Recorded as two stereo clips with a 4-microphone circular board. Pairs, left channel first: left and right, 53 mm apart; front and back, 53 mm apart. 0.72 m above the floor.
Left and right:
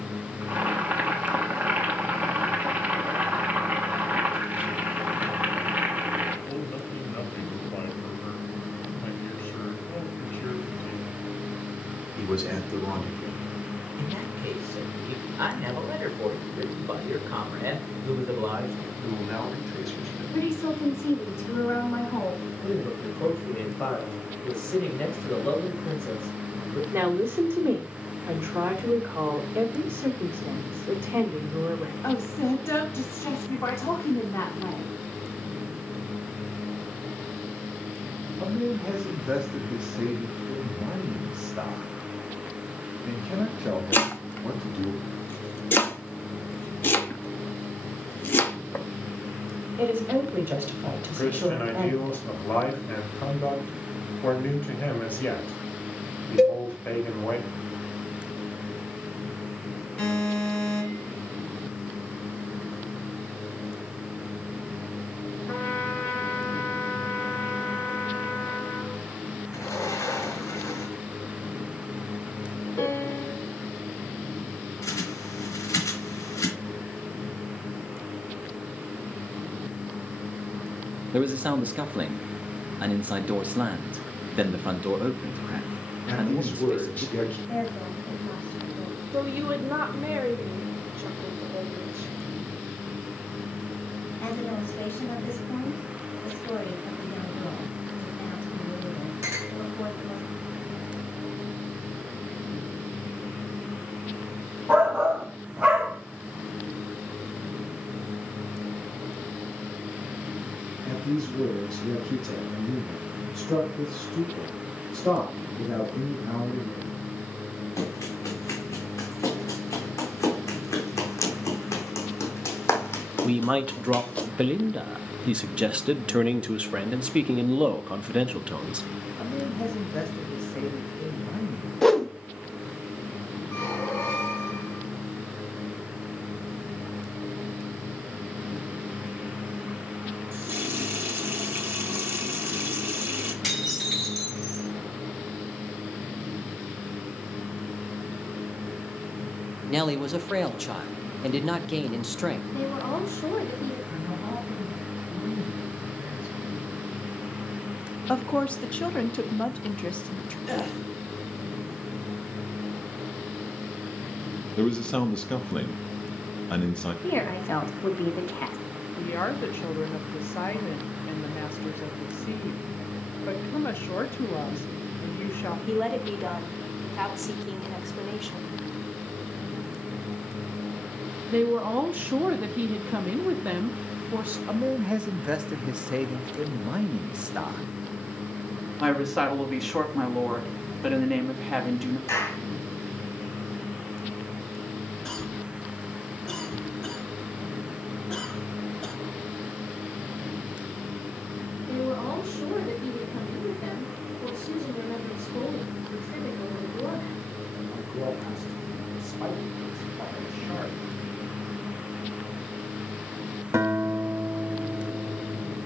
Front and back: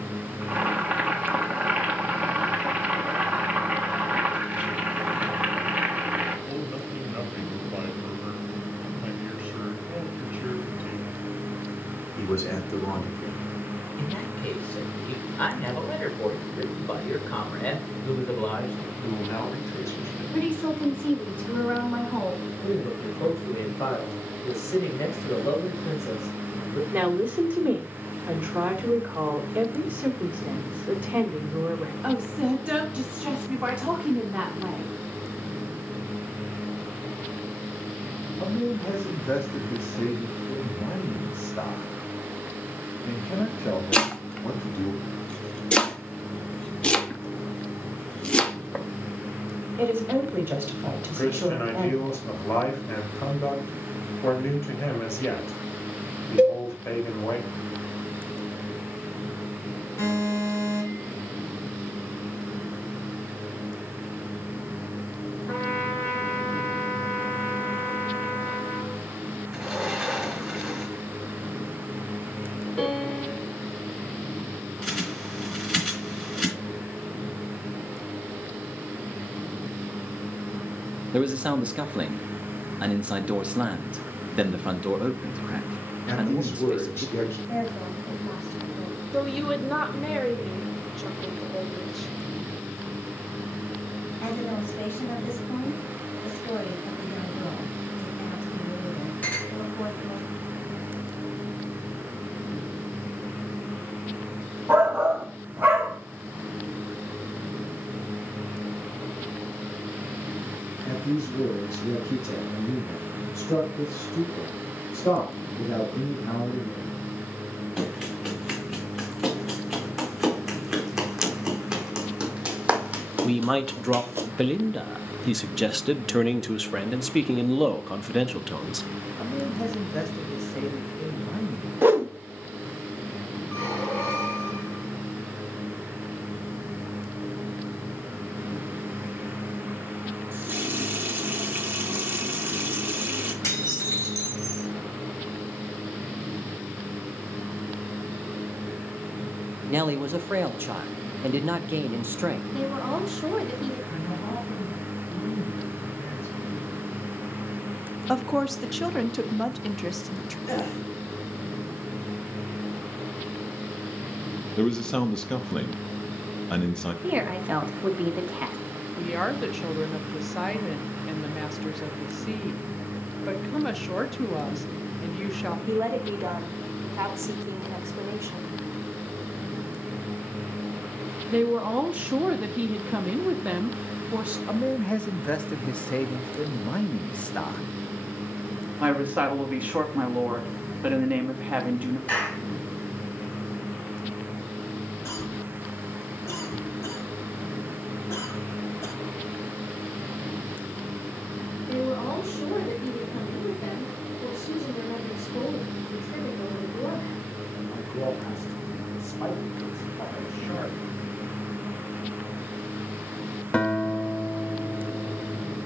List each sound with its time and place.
0.4 s boiling: 130° right, 1.5 m
6.5 s a man speaking: 125° left, 1.8 m
12.2 s a man speaking: 15° right, 2.5 m
14.0 s a man speaking: 55° right, 2 m
19.0 s a man speaking: straight ahead, 4 m
20.3 s a woman speaking: 55° left, 3 m
22.4 s a man speaking: 20° left, 4.5 m
26.9 s a woman speaking: 130° right, 1.8 m
32.0 s a woman speaking: 115° left, 1.5 m
38.4 s a man speaking: 25° right, 1.3 m
43.9 s chopping: 60° left, 0.7 m
49.8 s a woman speaking: 135° right, 2 m
51.2 s a man speaking: 35° left, 2.5 m
56.4 s a cowbell: 160° right, 1.2 m
60.0 s an alarm: 20° left, 3 m
65.5 s a trumpet: 35° left, 4.5 m
69.5 s a sliding door: 100° left, 2 m
72.8 s a piano: 80° left, 1.9 m
74.8 s a bird: 85° left, 3.5 m
81.1 s a man speaking: 130° right, 0.8 m
86.1 s a man speaking: 30° left, 2.5 m
87.5 s a woman speaking: 30° left, 5 m
89.1 s a woman speaking: 85° right, 1.3 m
94.2 s a woman speaking: 40° left, 5 m
99.2 s a clink: 55° right, 2 m
104.7 s a shout: 145° right, 0.9 m
110.8 s a man speaking: 10° left, 3 m
117.8 s running footsteps: 85° left, 4 m; by 124.2 s 150° left, 1.3 m
123.2 s a man speaking: 105° right, 0.6 m
129.2 s a man speaking: 60° left, 0.8 m
131.8 s a whoosh: 170° left, 0.6 m
133.5 s a squeak: 45° left, 4 m
140.3 s a running tap: 135° right, 1.0 m
143.4 s dishes clattering: straight ahead, 4 m
149.7 s a man speaking: 170° right, 0.6 m
152.5 s a woman speaking: 100° left, 1.1 m
153.9 s a man speaking: 35° right, 4.5 m
158.1 s a woman speaking: 85° left, 0.5 m
160.5 s a gasp: 5° right, 1.3 m
164.6 s a man speaking: 50° left, 0.5 m
167.0 s a woman speaking: 125° left, 1.0 m
169.0 s a woman speaking: 90° left, 0.7 m
175.7 s a woman speaking: 175° right, 1.2 m
181.3 s a woman speaking: 130° right, 0.7 m
184.5 s a man speaking: 40° right, 0.5 m
188.8 s a woman speaking: 170° right, 1.2 m
192.1 s a clap: 60° left, 4 m
195.1 s a cough: 15° left, 1.4 m
201.7 s a woman speaking: 25° left, 2.5 m
207.7 s a man speaking: 10° right, 1.8 m
213.5 s a guitar: 60° right, 0.7 m